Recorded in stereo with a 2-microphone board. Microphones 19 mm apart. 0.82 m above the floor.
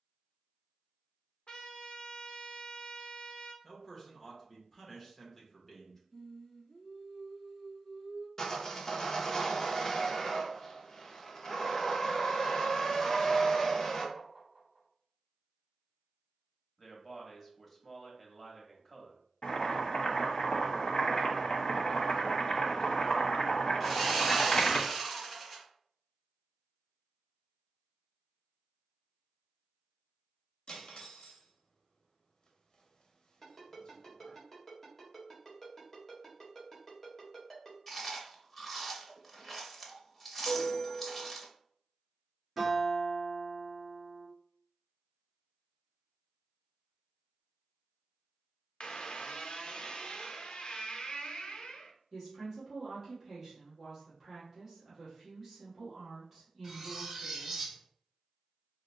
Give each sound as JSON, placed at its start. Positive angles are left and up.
{"t": 1.5, "sound": "a trumpet", "side_deg": 60, "distance_m": 0.6}
{"t": 3.6, "sound": "a man speaking", "side_deg": 10, "distance_m": 1.1}
{"t": 6.1, "sound": "singing", "side_deg": 15, "distance_m": 0.8}
{"t": 8.4, "sound": "sawing", "side_deg": 20, "distance_m": 0.7}
{"t": 14.2, "sound": "tapping", "side_deg": -30, "distance_m": 1.3}
{"t": 16.8, "sound": "a man speaking", "side_deg": 5, "distance_m": 0.9}
{"t": 19.4, "sound": "boiling", "side_deg": 60, "distance_m": 0.8}
{"t": 23.8, "sound": "sawing", "side_deg": 0, "distance_m": 1.5}
{"t": 30.7, "sound": "cutlery clinking", "side_deg": 55, "distance_m": 0.8}
{"t": 33.4, "sound": "a ringtone", "side_deg": 10, "distance_m": 1.3}
{"t": 37.9, "sound": "chewing", "side_deg": 5, "distance_m": 0.8}
{"t": 40.5, "sound": "a chime", "side_deg": 20, "distance_m": 0.5}
{"t": 42.6, "sound": "a guitar", "side_deg": -10, "distance_m": 1.4}
{"t": 48.8, "sound": "a squeak", "side_deg": 75, "distance_m": 0.5}
{"t": 52.1, "sound": "a woman speaking", "side_deg": -5, "distance_m": 1.4}
{"t": 56.6, "sound": "cutlery clinking", "side_deg": -30, "distance_m": 1.2}